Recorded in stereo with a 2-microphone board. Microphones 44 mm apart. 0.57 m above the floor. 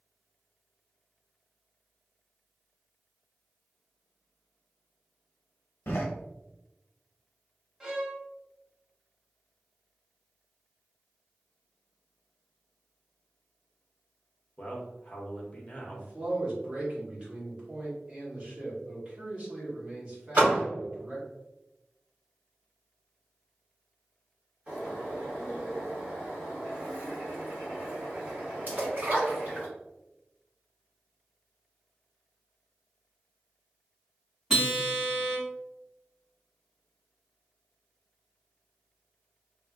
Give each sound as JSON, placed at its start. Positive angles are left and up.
{"t": 5.9, "sound": "a door slam", "side_deg": 60, "distance_m": 0.7}
{"t": 7.8, "sound": "a violin", "side_deg": -15, "distance_m": 0.8}
{"t": 14.6, "sound": "a man speaking", "side_deg": 30, "distance_m": 0.7}
{"t": 15.9, "sound": "a man speaking", "side_deg": -30, "distance_m": 1.3}
{"t": 20.4, "sound": "a door slam", "side_deg": -40, "distance_m": 2.0}
{"t": 24.7, "sound": "a bird", "side_deg": -25, "distance_m": 2.0}
{"t": 28.7, "sound": "a splash", "side_deg": -40, "distance_m": 1.7}
{"t": 34.5, "sound": "a guitar", "side_deg": -10, "distance_m": 1.8}